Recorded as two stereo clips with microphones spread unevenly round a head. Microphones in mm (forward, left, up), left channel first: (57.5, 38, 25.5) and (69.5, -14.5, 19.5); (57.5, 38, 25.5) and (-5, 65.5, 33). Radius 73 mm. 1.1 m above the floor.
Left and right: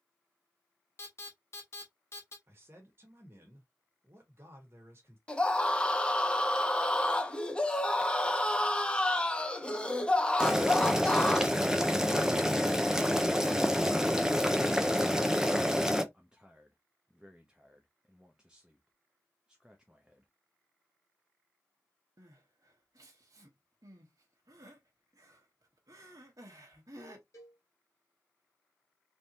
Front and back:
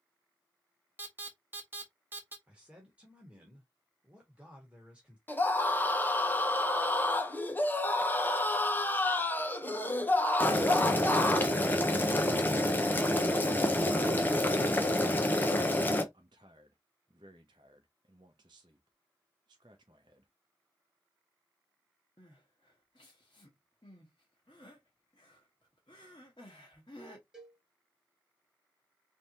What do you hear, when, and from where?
1.0 s an alarm: 100° left, 1.1 m
2.5 s a man speaking: 125° right, 1.2 m
5.3 s a scream: 30° left, 1.0 m
10.4 s boiling: 15° right, 0.7 m
16.1 s a man speaking: 160° right, 0.6 m
22.2 s crying: 80° right, 1.0 m
27.3 s a cowbell: 75° left, 1.8 m